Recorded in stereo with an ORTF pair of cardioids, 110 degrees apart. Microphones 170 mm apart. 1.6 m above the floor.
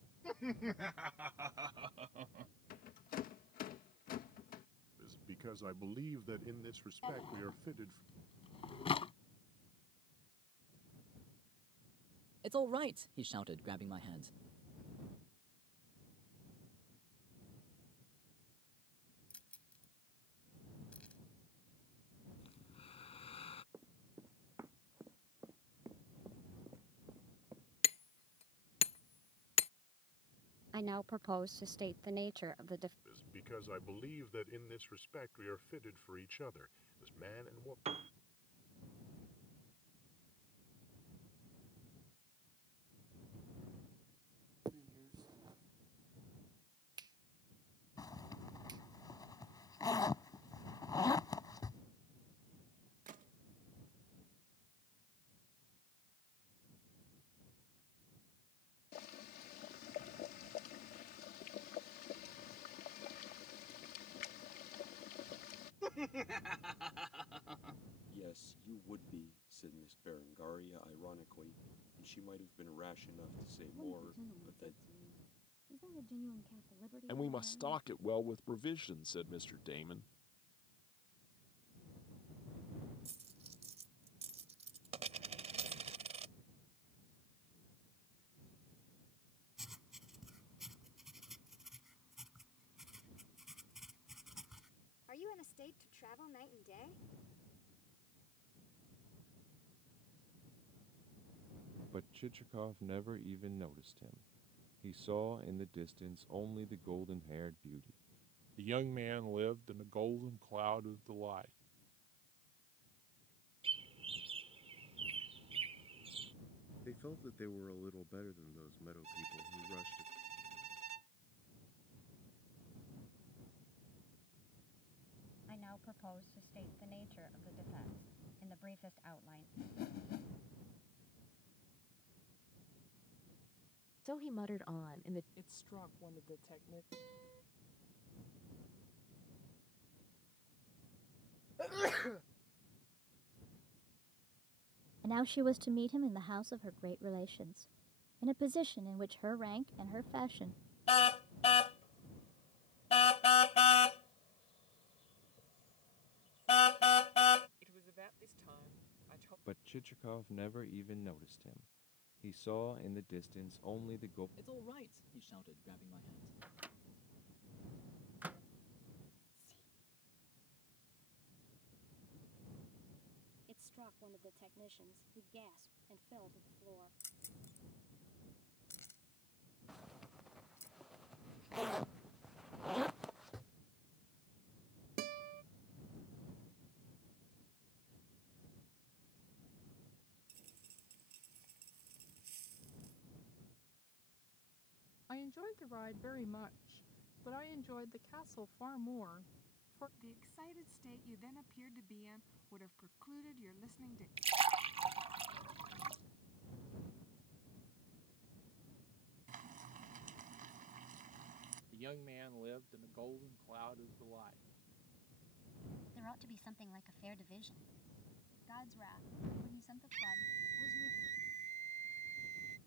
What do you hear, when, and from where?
0.2 s laughter: 5° left; by 2.5 s 60° right
2.7 s a rattle: 60° left
5.0 s a man speaking: 25° right
7.0 s a drawer: 35° left
12.4 s a man speaking: 30° right
19.3 s keys jangling: 10° left
22.4 s breathing: 35° left
23.7 s running footsteps: 15° right
27.8 s hammering: 35° left
30.7 s a woman speaking: 25° right
33.0 s a man speaking: 10° left
37.9 s a piano: 40° right
44.6 s a finger snap: 25° right
48.0 s a zipper: 20° left
53.1 s a gunshot: 50° right
58.9 s boiling: 65° left
65.8 s laughter: 5° right
68.1 s a man speaking: 40° left
73.8 s a woman speaking: straight ahead
77.1 s a man speaking: 30° left
83.0 s a dropped coin: 40° right
89.6 s writing: straight ahead
95.1 s a woman speaking: 55° left
101.9 s a man speaking: 35° right
108.6 s a man speaking: 50° right
113.6 s a bird: 35° right
116.8 s a man speaking: 10° left
119.0 s a violin: 40° right
125.5 s a woman speaking: 10° left
129.6 s a whoosh: 70° left
134.1 s a woman speaking: 5° left
135.4 s a woman speaking: 25° left
136.9 s a guitar: 40° right
141.6 s a sneeze: straight ahead
145.0 s a woman speaking: 25° right
150.9 s a car horn: 40° left
157.6 s a woman speaking: 50° right
159.5 s a man speaking: 45° left
164.4 s a man speaking: 40° left
166.4 s a microwave: 10° right
169.3 s whispering: 40° left
173.5 s a woman speaking: 40° right
177.0 s keys jangling: 15° left
179.7 s a zipper: straight ahead
185.0 s a guitar: 60° right
190.3 s a dropped coin: 70° right
195.1 s a woman speaking: 20° left
200.0 s a woman speaking: straight ahead
204.2 s a splash: 35° right
209.3 s frying: 50° right
211.7 s a man speaking: 60° right
215.9 s a woman speaking: 5° left
218.5 s a woman speaking: 20° left
219.9 s a scream: 45° right